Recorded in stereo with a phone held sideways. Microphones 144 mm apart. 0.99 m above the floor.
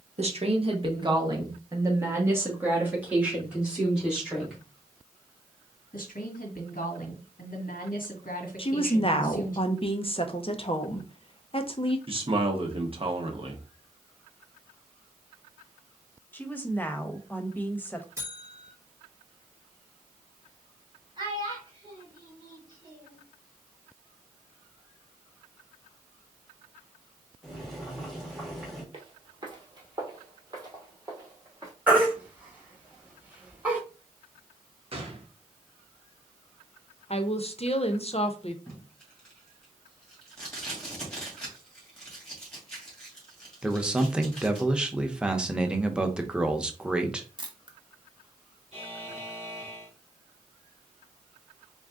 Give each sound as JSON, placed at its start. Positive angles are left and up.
{"t": 0.2, "sound": "a woman speaking", "side_deg": -50, "distance_m": 1.1}
{"t": 5.9, "sound": "a woman speaking", "side_deg": 80, "distance_m": 1.5}
{"t": 8.6, "sound": "a woman speaking", "side_deg": 40, "distance_m": 0.6}
{"t": 12.1, "sound": "a man speaking", "side_deg": -40, "distance_m": 1.0}
{"t": 16.3, "sound": "a woman speaking", "side_deg": 15, "distance_m": 0.7}
{"t": 18.2, "sound": "a buzzer", "side_deg": -20, "distance_m": 3.0}
{"t": 21.2, "sound": "a child speaking", "side_deg": -35, "distance_m": 3.0}
{"t": 27.4, "sound": "boiling", "side_deg": 0, "distance_m": 1.5}
{"t": 28.9, "sound": "footsteps", "side_deg": -35, "distance_m": 1.4}
{"t": 31.9, "sound": "a baby crying", "side_deg": -10, "distance_m": 1.8}
{"t": 34.9, "sound": "a gunshot", "side_deg": -40, "distance_m": 0.9}
{"t": 37.1, "sound": "a woman speaking", "side_deg": 45, "distance_m": 0.6}
{"t": 38.7, "sound": "tape being pulled", "side_deg": 5, "distance_m": 2.5}
{"t": 43.6, "sound": "a man speaking", "side_deg": -5, "distance_m": 0.7}
{"t": 47.4, "sound": "a camera shutter", "side_deg": -35, "distance_m": 0.8}
{"t": 48.7, "sound": "a buzzer", "side_deg": -45, "distance_m": 3.0}